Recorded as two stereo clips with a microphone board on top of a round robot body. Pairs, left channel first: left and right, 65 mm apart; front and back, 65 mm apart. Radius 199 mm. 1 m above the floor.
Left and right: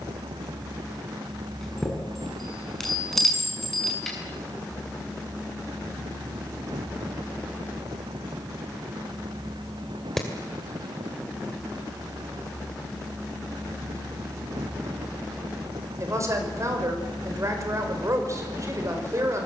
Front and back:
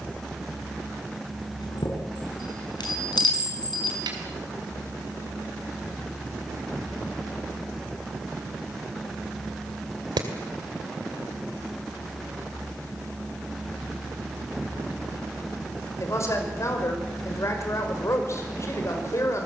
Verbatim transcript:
If us hadn't found her and dragged her out with ropes, she'd have gone clear under.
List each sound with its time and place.
1.6 s a chime: straight ahead, 6 m
4.1 s a snare drum: 175° left, 3.5 m
10.2 s hammering: 175° left, 2.5 m
16.0 s a woman speaking: 45° right, 5.5 m